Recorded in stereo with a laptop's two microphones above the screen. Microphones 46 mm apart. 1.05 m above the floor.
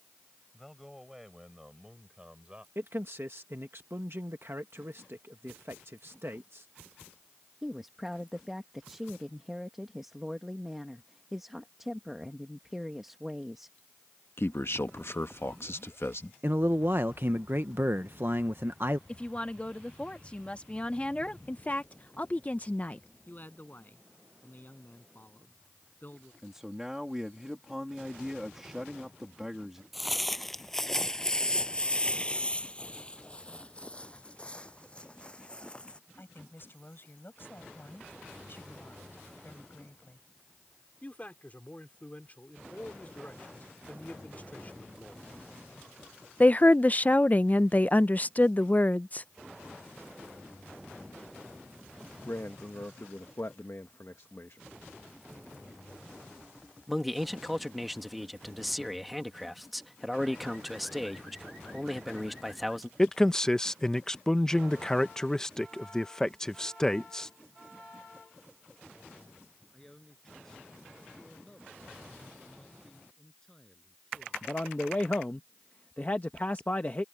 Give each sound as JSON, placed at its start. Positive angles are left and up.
{"t": 0.5, "sound": "a man speaking", "side_deg": 0}
{"t": 2.8, "sound": "a man speaking", "side_deg": -60}
{"t": 7.6, "sound": "a woman speaking", "side_deg": -5}
{"t": 14.4, "sound": "a man speaking", "side_deg": 65}
{"t": 16.4, "sound": "a man speaking", "side_deg": -50}
{"t": 19.1, "sound": "a woman speaking", "side_deg": 25}
{"t": 21.5, "sound": "a woman speaking", "side_deg": 35}
{"t": 23.3, "sound": "a man speaking", "side_deg": 40}
{"t": 26.4, "sound": "a man speaking", "side_deg": -10}
{"t": 29.9, "sound": "footsteps", "side_deg": 0}
{"t": 36.2, "sound": "a woman speaking", "side_deg": 50}
{"t": 41.0, "sound": "a man speaking", "side_deg": 35}
{"t": 46.4, "sound": "a woman speaking", "side_deg": 35}
{"t": 52.3, "sound": "a man speaking", "side_deg": 70}
{"t": 56.9, "sound": "a man speaking", "side_deg": 0}
{"t": 63.0, "sound": "a man speaking", "side_deg": 15}
{"t": 69.7, "sound": "a man speaking", "side_deg": 10}
{"t": 74.4, "sound": "a man speaking", "side_deg": 40}